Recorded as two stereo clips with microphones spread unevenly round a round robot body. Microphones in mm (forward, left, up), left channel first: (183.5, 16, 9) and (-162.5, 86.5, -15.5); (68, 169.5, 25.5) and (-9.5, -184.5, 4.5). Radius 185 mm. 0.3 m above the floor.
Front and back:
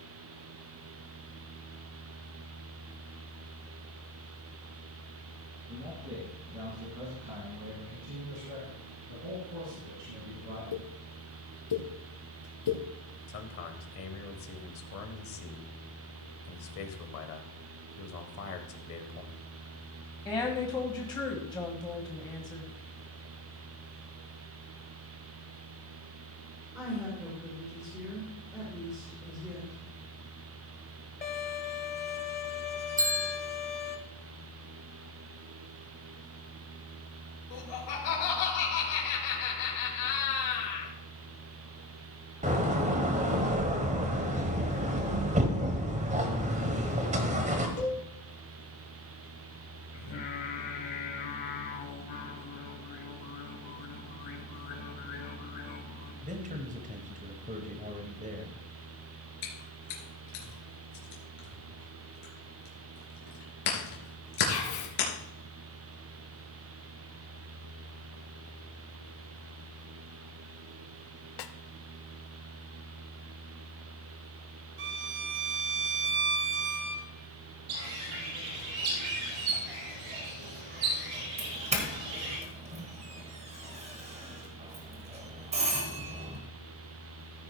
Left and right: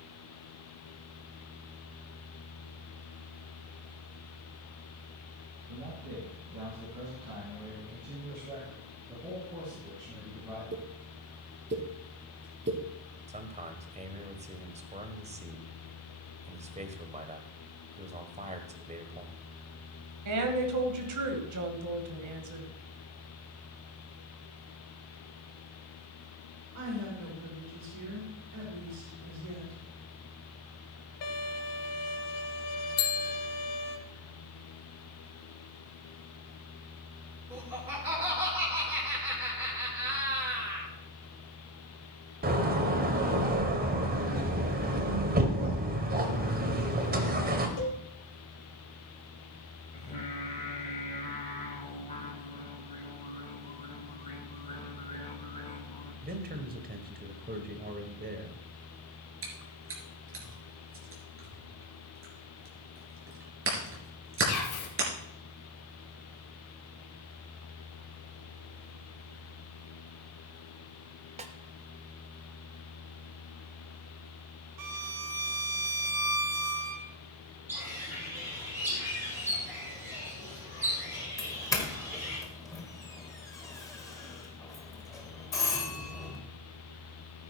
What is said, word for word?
From that date down to the present time, we have a continuous record, the whole course of which may be divided. Sometimes Amory would see him squirm in his seat, and his face would light up. He was on fire because he made a point. And they told you true, John Thornton answered. I have no privileges here, at least as yet. Then turned his attention to the clergy already there.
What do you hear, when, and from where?
5.7 s a man speaking: 125° right, 2.5 m; by 10.6 s 175° left, 3.5 m
10.7 s a pop: 40° right, 3 m
13.3 s a man speaking: 45° right, 1.3 m
20.2 s a woman speaking: 90° right, 1.7 m
26.8 s a woman speaking: 105° right, 5 m
31.2 s a violin: 55° left, 1.5 m
33.0 s a bell: 100° left, 2 m
37.5 s laughter: 30° right, 4 m
42.4 s a door slam: 140° right, 1.2 m
47.8 s a cowbell: 55° left, 3 m
49.9 s singing: 5° left, 4 m
56.2 s a man speaking: 145° right, 1.2 m
59.4 s chewing: 45° right, 3.5 m
64.5 s whispering: 30° left, 4 m
71.4 s a snare drum: 35° right, 0.7 m
74.8 s a violin: 135° right, 1.0 m
77.7 s a bird: 175° left, 3.5 m
81.4 s a doorbell: 155° left, 1.5 m